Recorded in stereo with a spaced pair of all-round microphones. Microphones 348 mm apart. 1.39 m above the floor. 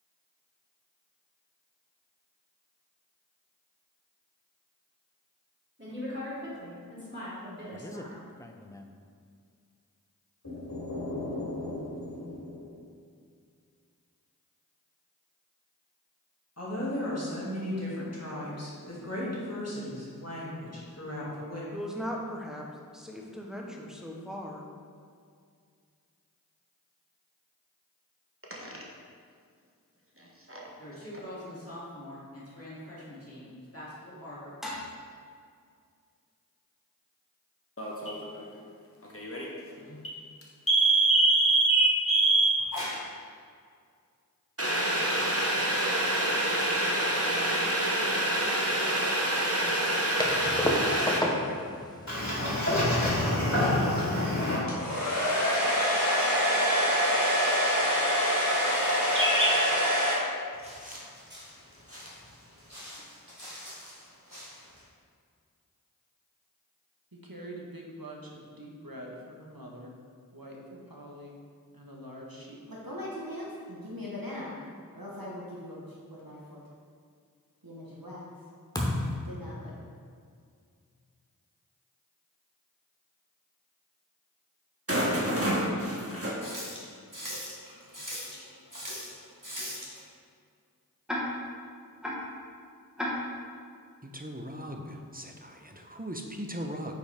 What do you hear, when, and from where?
5.8 s a woman speaking: 35° right (ahead or behind), 2.5 m; by 8.3 s 30° right (ahead or behind), 4 m
7.7 s a man speaking: 10° left (ahead or behind), 0.5 m
10.4 s knocking: 60° left (ahead or behind), 3 m
16.6 s a woman speaking: 45° left (ahead or behind), 2 m
21.7 s a woman speaking: centre (ahead or behind), 0.9 m
28.4 s a squeak: 40° right (ahead or behind), 0.9 m
30.8 s a woman speaking: 40° left (ahead or behind), 2.5 m
34.6 s dishes clattering: centre (ahead or behind), 1.3 m
37.8 s an alarm: 40° left (ahead or behind), 0.9 m
42.6 s a crack: 60° left (ahead or behind), 3 m
44.6 s boiling: 40° right (ahead or behind), 0.8 m
50.2 s a toilet flushing: 10° left (ahead or behind), 0.8 m
52.1 s a sliding door: 50° left (ahead or behind), 2.5 m
54.7 s a hair dryer: 50° left (ahead or behind), 1.7 m
59.1 s a bird: 35° right (ahead or behind), 1.0 m
60.5 s footsteps: 15° right (ahead or behind), 1.7 m; by 64.8 s 65° right (ahead or behind), 3.5 m
67.1 s a woman speaking: 75° right (ahead or behind), 1.1 m
72.7 s a woman speaking: 75° right (ahead or behind), 1.2 m
78.8 s a thud: 10° left (ahead or behind), 1.1 m
84.9 s a rattle: 40° right (ahead or behind), 1.1 m
86.4 s a running tap: 60° right (ahead or behind), 1.4 m
91.1 s ticking: centre (ahead or behind), 1.3 m
94.0 s a man speaking: 25° right (ahead or behind), 0.6 m